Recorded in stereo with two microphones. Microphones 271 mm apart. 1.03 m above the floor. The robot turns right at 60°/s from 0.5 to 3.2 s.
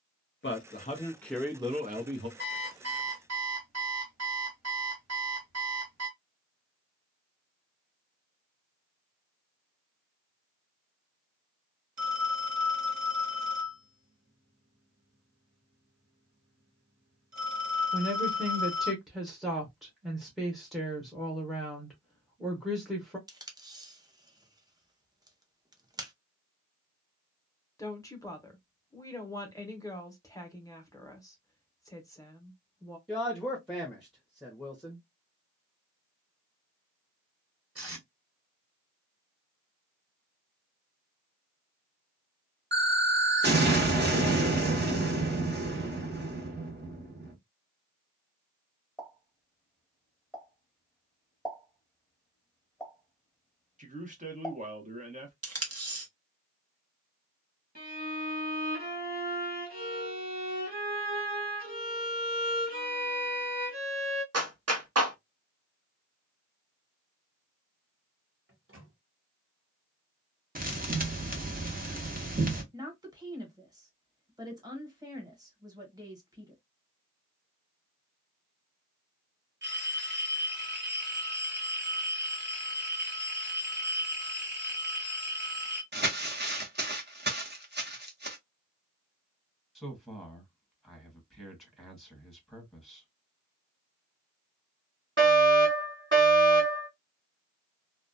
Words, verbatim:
But the hunter carried little Albie home. When everything that ticked has stopped, and space stares all around, or grizzly fro- Don't you bother. We don't want any girls tagging after us, said Sam. Wa- Judge, we're famished, said Wilson. She grew steadily wilder, and after Not the pain of this, but its unfairness was what dazed Peter. So far, I have appeared to answer his purpose.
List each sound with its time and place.
0.4 s a man speaking: 130° left, 0.8 m; by 2.3 s 125° right, 0.8 m
2.4 s an alarm clock: 135° right, 1.3 m; by 6.1 s 85° right, 1.3 m
12.0 s a phone ringing: 85° right, 1.0 m
17.9 s a woman speaking: centre (ahead or behind), 0.8 m
23.3 s tape being pulled: 15° right (ahead or behind), 0.5 m
27.8 s a woman speaking: 10° left (ahead or behind), 0.8 m
33.1 s a man speaking: centre (ahead or behind), 0.8 m
37.8 s tape being pulled: 55° right (ahead or behind), 1.6 m
42.7 s an explosion: 40° right (ahead or behind), 0.9 m
49.0 s a pop: centre (ahead or behind), 1.0 m
53.8 s a man speaking: 30° right (ahead or behind), 0.8 m
55.4 s tape being pulled: 65° right (ahead or behind), 0.7 m
57.8 s a violin: 35° right (ahead or behind), 1.4 m
64.3 s a clap: 65° right (ahead or behind), 0.7 m
68.5 s a microwave: 50° right (ahead or behind), 0.8 m
70.5 s a thud: 30° right (ahead or behind), 0.8 m
72.7 s a woman speaking: 15° right (ahead or behind), 1.2 m
79.6 s a phone ringing: 45° right (ahead or behind), 0.8 m
85.9 s crumpling: 40° right (ahead or behind), 0.9 m
89.8 s a man speaking: centre (ahead or behind), 1.3 m
95.2 s a fire alarm: 45° right (ahead or behind), 2 m